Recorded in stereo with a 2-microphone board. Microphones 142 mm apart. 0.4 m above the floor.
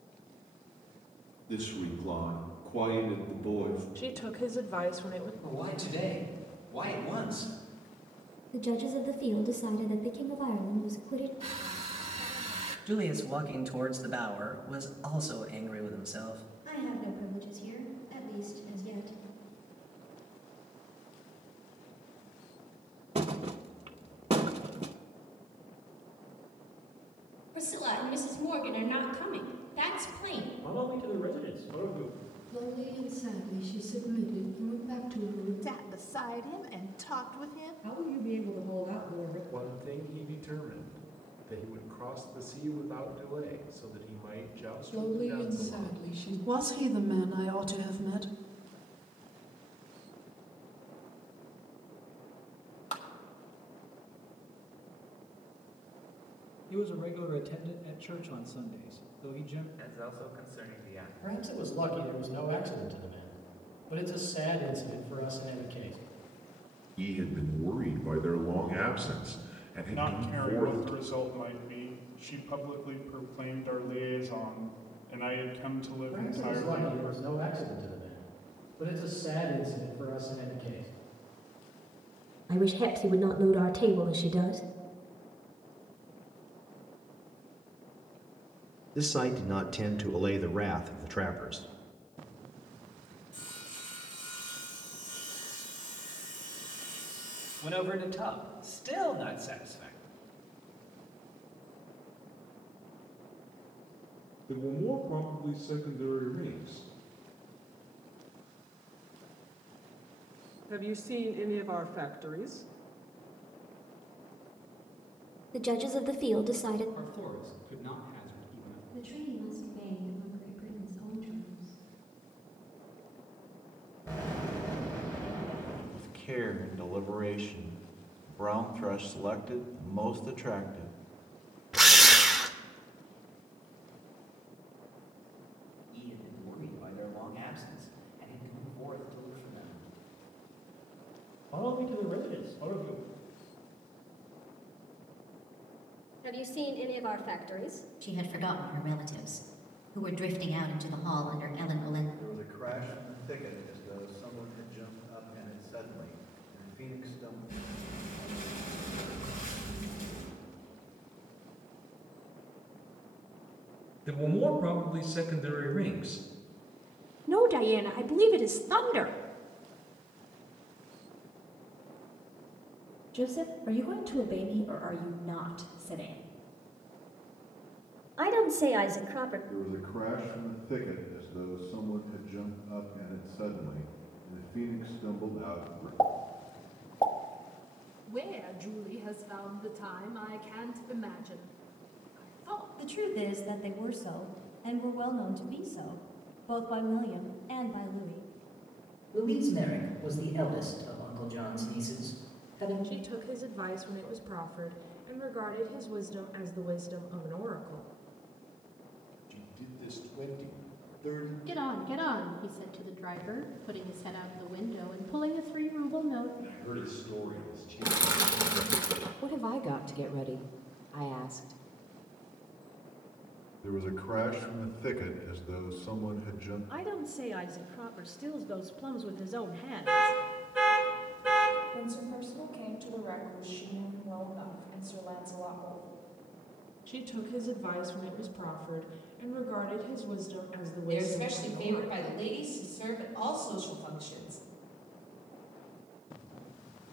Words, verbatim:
This reply quieted the boy. She took his advice when it was... Why today? Why at once? The judges of the field decided that the King of Ireland was acquitted. Julius, walking towards the bower, was also angry with himself. I have no privileges here, at least as yet. Priscilla and Missus Morgan are not coming. That's plain. Why don't we to the residence? Slowly and sadly, she submitted and went back to her room. Sat beside him and talked with him. How will you be able to hold out, Lord? One thing he determined, that he would cross the sea without delay, so that he might joust with the gods. Slowly and sadly, she... Was he the man I ought to have met? He was a regular attendant at church on Sundays, though he jumped. As also concerning the act. Perhaps it was lucky there was no accident to the man, but it's a sad incident for us in any case. He had been worried by their long absence, and had not caring what the result might be. She publicly proclaimed our liaison, and I had come to live Perhaps entirely. It was lucky there was no accident to the man, but it's a sad incident for us in any case. I wish Hepsy would not load our table as she does. This sight did not tend to allay the wrath of the trappers. Went over in a tub. Still not satisfied. There were more probably secondary rings. Have you seen any of our factories? The judges of the field decided our forests could not hazard even a... The treaty must be made among Great Britain's own terms. With care and deliberation, brown thrush selected the most attractive. He had been worried by their long absence, and had come forth to look for them. Follow me to the residence. Follow me. Have you seen any of our factories? She had forgotten her relatives, who were drifting out into the hall under Ellen Olin. There was a crash in the thicket as though someone had jumped up in it suddenly, and Phoenix stumbled. There were more probably secondary rings. No, Diana, I believe it is thunder. Joseph, are you going to obey me, or are you not, Sedan? I don't say Isaac Cropper. There was a crash in the thicket as though someone had jumped up in it suddenly, and the Phoenix stumbled out. Where Julie has found the time, I can't imagine. I thought. The truth is that they were so, and were well known to be so, both by William and by Louis. Louise Merrick was the eldest of Uncle John's nieces. She took his advice when it was proffered, and regarded his wisdom as the wisdom of an oracle. She did this twenty, thirty... Get on, get on, he said to the driver, putting his head out of the window and pulling a three-ruble note. I heard his story of his change. What have I got to get ready? I asked. There was a crash from the thicket as though someone had jumped... I don't say Isaac Cropper steals those plums with his own hands. When Sir Percival came to the wreck, was she knew him well enough, and Sir Lancelot both. She took his advice when it was proffered, and regarded his wisdom as the wisdom. They are especially favored by the ladies who serve at all social functions.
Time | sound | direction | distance
1.5 | a man speaking | 55° left (ahead or behind) | 4.5 m
4.0 | a woman speaking | 20° left (ahead or behind) | 1.0 m
5.4 | a man speaking | 35° left (ahead or behind) | 6 m
8.5 | a woman speaking | 65° left (ahead or behind) | 2.5 m
11.4 | crushing | 45° right (ahead or behind) | 0.9 m
12.9 | a man speaking | 5° right (ahead or behind) | 2 m
16.6 | a woman speaking | 75° left (ahead or behind) | 5.5 m
23.1 | a thud | 45° right (ahead or behind) | 0.5 m
27.5 | a woman speaking | 65° left (ahead or behind) | 3.5 m
30.6 | a man speaking | 40° left (ahead or behind) | 1.7 m
32.5 | a woman speaking | 10° left (ahead or behind) | 5.5 m
35.6 | a woman speaking | 20° left (ahead or behind) | 0.8 m
37.8 | a woman speaking | 75° left (ahead or behind) | 6 m
39.5 | a man speaking | 20° right (ahead or behind) | 1.6 m
44.9 | a woman speaking | 35° left (ahead or behind) | 1.6 m
46.5 | a woman speaking | 35° right (ahead or behind) | 1.1 m
52.9 | a clap | 50° left (ahead or behind) | 1.3 m
56.7 | a man speaking | 45° left (ahead or behind) | 1.6 m
59.8 | a man speaking | 20° left (ahead or behind) | 3.5 m
61.2 | a man speaking | 65° left (ahead or behind) | 3 m
67.0 | a man speaking | centre (ahead or behind) | 4.5 m
69.9 | a man speaking | 50° left (ahead or behind) | 2.0 m
76.1 | a man speaking | 30° left (ahead or behind) | 3.5 m
82.5 | a woman speaking | 30° right (ahead or behind) | 1.4 m
89.0 | a man speaking | centre (ahead or behind) | 0.8 m
93.3 | sawing | 65° left (ahead or behind) | 3 m
97.6 | a man speaking | 15° left (ahead or behind) | 2 m
104.5 | a man speaking | 45° left (ahead or behind) | 1.8 m
110.7 | a woman speaking | 20° right (ahead or behind) | 0.8 m
115.5 | a woman speaking | 5° left (ahead or behind) | 0.8 m
117.0 | a man speaking | 70° left (ahead or behind) | 3 m
118.9 | a woman speaking | 5° left (ahead or behind) | 4 m
124.1 | an explosion | 20° left (ahead or behind) | 5.5 m
125.9 | a man speaking | 10° left (ahead or behind) | 1.0 m
131.7 | a drill | centre (ahead or behind) | 0.6 m
135.9 | a man speaking | 60° left (ahead or behind) | 5.5 m
141.5 | a man speaking | 60° left (ahead or behind) | 2 m
146.2 | a woman speaking | 50° left (ahead or behind) | 1.2 m
148.0 | a woman speaking | 70° left (ahead or behind) | 2.5 m
152.2 | a man speaking | 25° left (ahead or behind) | 5 m
157.5 | breathing | 80° left | 5.5 m
164.1 | a man speaking | centre (ahead or behind) | 5.5 m
167.3 | a woman speaking | 20° right (ahead or behind) | 0.8 m
173.1 | a woman speaking | 45° left (ahead or behind) | 3.5 m
178.2 | a woman speaking | 25° right (ahead or behind) | 1.0 m
179.5 | a man speaking | 55° left (ahead or behind) | 2.0 m
186.0 | a pop | 30° left (ahead or behind) | 1.0 m
188.1 | a woman speaking | 10° right (ahead or behind) | 2.5 m
192.8 | a woman speaking | 65° left (ahead or behind) | 2 m
199.1 | a man speaking | 25° left (ahead or behind) | 6 m
202.8 | a woman speaking | 30° right (ahead or behind) | 1.4 m
209.3 | a man speaking | 65° left (ahead or behind) | 4.5 m
211.5 | a woman speaking | 35° left (ahead or behind) | 2.5 m
216.4 | a man speaking | 75° left (ahead or behind) | 5.5 m
217.8 | crushing | 20° right (ahead or behind) | 1.6 m
219.2 | a woman speaking | 35° left (ahead or behind) | 1.5 m
223.6 | a man speaking | 30° left (ahead or behind) | 1.5 m
226.7 | a woman speaking | 5° right (ahead or behind) | 0.8 m
229.8 | an alarm | centre (ahead or behind) | 5 m
231.7 | a woman speaking | 35° left (ahead or behind) | 5.5 m
236.9 | a woman speaking | 75° left (ahead or behind) | 3 m
240.9 | a woman speaking | 60° left (ahead or behind) | 3 m